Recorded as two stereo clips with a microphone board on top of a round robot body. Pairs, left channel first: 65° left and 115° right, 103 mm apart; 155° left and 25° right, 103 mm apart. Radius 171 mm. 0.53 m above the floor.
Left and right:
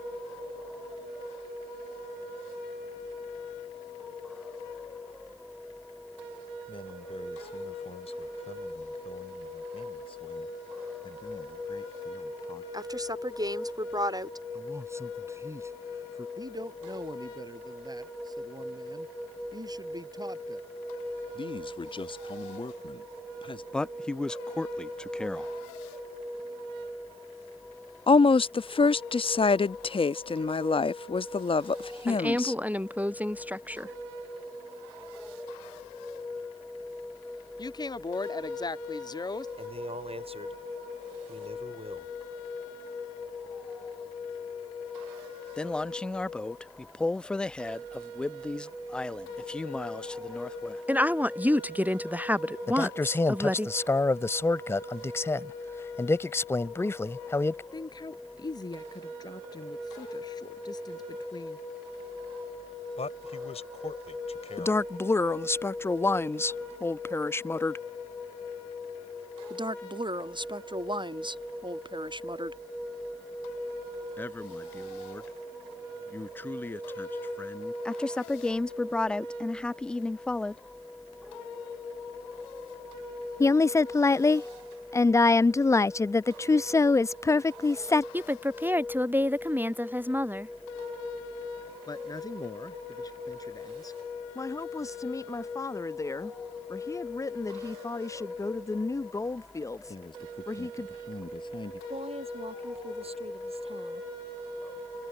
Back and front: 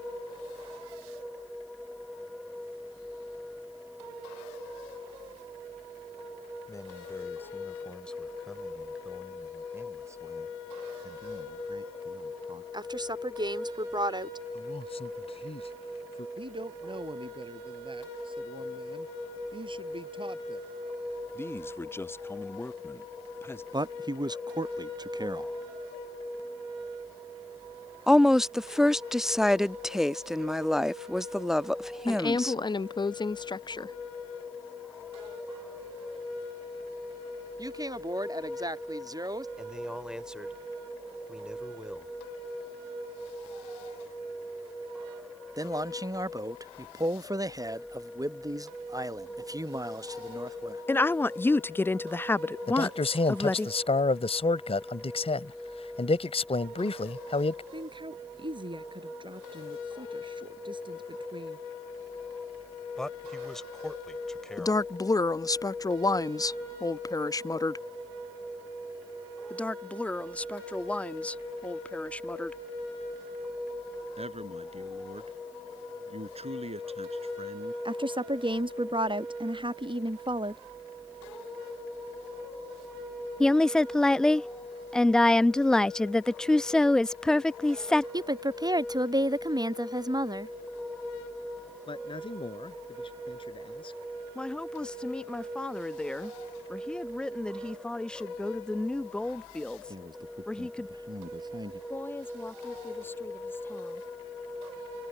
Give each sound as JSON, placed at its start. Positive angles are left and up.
{"t": 6.7, "sound": "a man speaking", "azimuth_deg": 100}
{"t": 12.7, "sound": "a woman speaking", "azimuth_deg": -65}
{"t": 14.5, "sound": "a man speaking", "azimuth_deg": -175}
{"t": 16.4, "sound": "a man speaking", "azimuth_deg": -60}
{"t": 21.3, "sound": "a man speaking", "azimuth_deg": 95}
{"t": 23.7, "sound": "a man speaking", "azimuth_deg": -10}
{"t": 28.1, "sound": "a woman speaking", "azimuth_deg": 65}
{"t": 32.1, "sound": "a woman speaking", "azimuth_deg": 180}
{"t": 37.6, "sound": "a woman speaking", "azimuth_deg": 25}
{"t": 39.6, "sound": "a man speaking", "azimuth_deg": -105}
{"t": 45.6, "sound": "a man speaking", "azimuth_deg": -10}
{"t": 50.9, "sound": "a woman speaking", "azimuth_deg": -165}
{"t": 52.7, "sound": "a man speaking", "azimuth_deg": 135}
{"t": 57.7, "sound": "a woman speaking", "azimuth_deg": 20}
{"t": 63.0, "sound": "a man speaking", "azimuth_deg": 70}
{"t": 64.6, "sound": "a woman speaking", "azimuth_deg": 125}
{"t": 69.5, "sound": "a woman speaking", "azimuth_deg": -130}
{"t": 74.2, "sound": "a man speaking", "azimuth_deg": -5}
{"t": 77.8, "sound": "a woman speaking", "azimuth_deg": -10}
{"t": 83.4, "sound": "a woman speaking", "azimuth_deg": 80}
{"t": 88.1, "sound": "a woman speaking", "azimuth_deg": -50}
{"t": 91.9, "sound": "a man speaking", "azimuth_deg": 120}
{"t": 94.3, "sound": "a woman speaking", "azimuth_deg": 85}
{"t": 99.9, "sound": "a man speaking", "azimuth_deg": 25}
{"t": 101.9, "sound": "a woman speaking", "azimuth_deg": -130}